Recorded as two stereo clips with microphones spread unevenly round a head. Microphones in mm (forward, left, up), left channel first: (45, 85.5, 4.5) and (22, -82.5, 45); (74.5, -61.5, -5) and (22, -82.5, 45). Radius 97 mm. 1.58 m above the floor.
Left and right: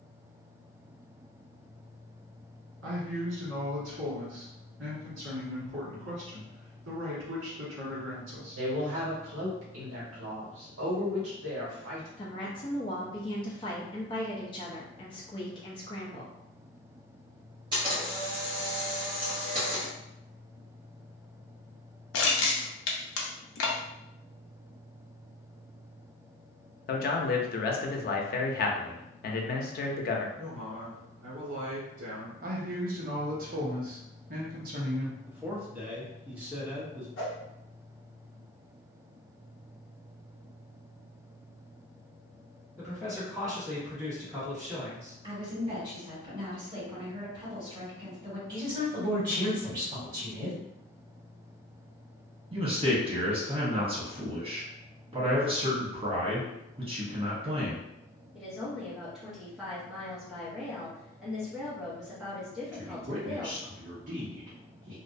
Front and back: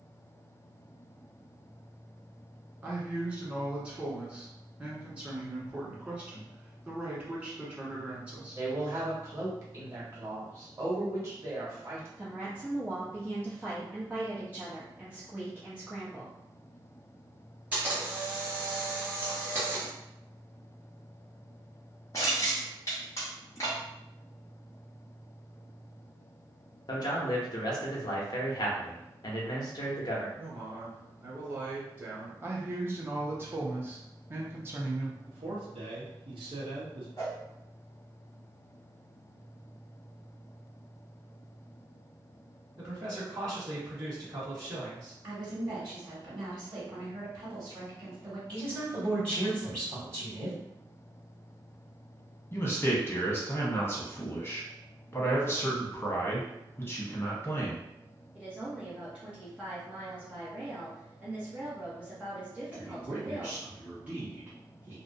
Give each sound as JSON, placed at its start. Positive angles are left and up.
{"t": 2.8, "sound": "a man speaking", "azimuth_deg": -100, "distance_m": 1.3}
{"t": 8.6, "sound": "a man speaking", "azimuth_deg": -120, "distance_m": 1.3}
{"t": 12.2, "sound": "a woman speaking", "azimuth_deg": 155, "distance_m": 0.5}
{"t": 17.7, "sound": "a camera shutter", "azimuth_deg": -155, "distance_m": 0.9}
{"t": 22.1, "sound": "crushing", "azimuth_deg": 90, "distance_m": 0.6}
{"t": 26.9, "sound": "a man speaking", "azimuth_deg": 45, "distance_m": 0.5}
{"t": 30.4, "sound": "a man speaking", "azimuth_deg": -105, "distance_m": 1.3}
{"t": 32.4, "sound": "a man speaking", "azimuth_deg": -135, "distance_m": 0.6}
{"t": 35.2, "sound": "a man speaking", "azimuth_deg": 175, "distance_m": 0.5}
{"t": 37.2, "sound": "a whoosh", "azimuth_deg": 95, "distance_m": 0.7}
{"t": 42.8, "sound": "a man speaking", "azimuth_deg": 175, "distance_m": 1.2}
{"t": 45.2, "sound": "a woman speaking", "azimuth_deg": -165, "distance_m": 1.6}
{"t": 48.5, "sound": "a woman speaking", "azimuth_deg": -165, "distance_m": 1.5}
{"t": 52.5, "sound": "a man speaking", "azimuth_deg": -55, "distance_m": 0.8}
{"t": 58.4, "sound": "a woman speaking", "azimuth_deg": -175, "distance_m": 0.7}
{"t": 62.7, "sound": "a woman speaking", "azimuth_deg": -135, "distance_m": 0.6}